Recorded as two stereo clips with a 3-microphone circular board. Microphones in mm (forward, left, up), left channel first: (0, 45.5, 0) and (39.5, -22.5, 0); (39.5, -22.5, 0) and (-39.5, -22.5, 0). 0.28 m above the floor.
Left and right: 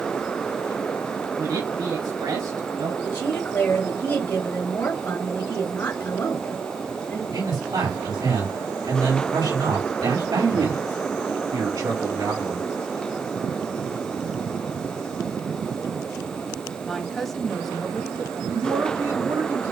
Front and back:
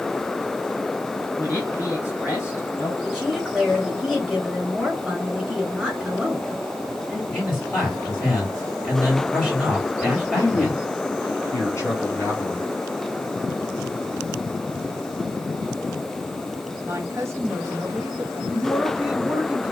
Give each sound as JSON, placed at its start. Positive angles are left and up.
{"t": 1.4, "sound": "a man speaking", "azimuth_deg": -45, "distance_m": 3.5}
{"t": 3.0, "sound": "a woman speaking", "azimuth_deg": 95, "distance_m": 1.7}
{"t": 7.3, "sound": "a man speaking", "azimuth_deg": -65, "distance_m": 4.0}
{"t": 10.3, "sound": "a man speaking", "azimuth_deg": -45, "distance_m": 2.5}
{"t": 16.9, "sound": "a woman speaking", "azimuth_deg": -155, "distance_m": 1.3}
{"t": 18.5, "sound": "a man speaking", "azimuth_deg": -100, "distance_m": 2.5}